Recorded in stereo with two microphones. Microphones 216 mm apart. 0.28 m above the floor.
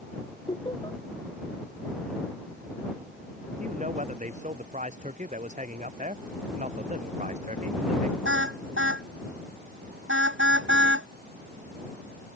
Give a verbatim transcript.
Do you know whether they sold the prize turkey that was hanging up there? Not the little prize turkey.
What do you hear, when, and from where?
0.5 s laughter: 25° left (ahead or behind)
3.6 s a man speaking: 35° right (ahead or behind)
8.2 s a car horn: 65° right (ahead or behind)